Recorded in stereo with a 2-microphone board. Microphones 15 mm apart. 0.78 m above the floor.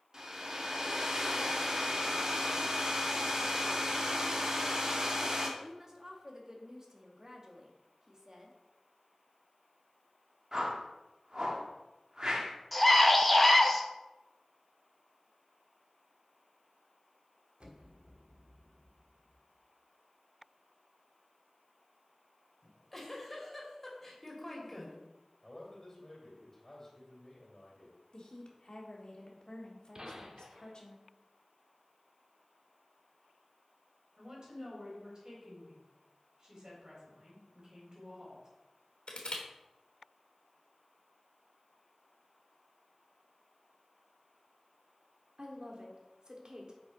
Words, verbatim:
You must offer the good news to him gradually, he said. You're quite good. However, this may be, it has given me an idea. The heat aggravated a burning thirst that was parching. I want to know where you were taking me, she said presently, and came to a halt. I love it, said Kate,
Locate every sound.
0.1 s a hair dryer: 40° right (ahead or behind), 1.2 m
5.6 s a woman speaking: 30° right (ahead or behind), 1.3 m
10.5 s a whoosh: 40° right (ahead or behind), 1.1 m
12.7 s a scream: 5° left (ahead or behind), 0.6 m
17.6 s an explosion: 75° right (ahead or behind), 1.2 m
22.6 s a giggle: 10° left (ahead or behind), 2 m
25.4 s a man speaking: 25° left (ahead or behind), 2.5 m
28.1 s a woman speaking: 55° left (ahead or behind), 1.7 m
29.9 s a gunshot: 45° right (ahead or behind), 1.0 m
34.2 s a woman speaking: 45° right (ahead or behind), 3.5 m
39.1 s crushing: 75° left (ahead or behind), 1.5 m
45.4 s a woman speaking: 50° right (ahead or behind), 1.6 m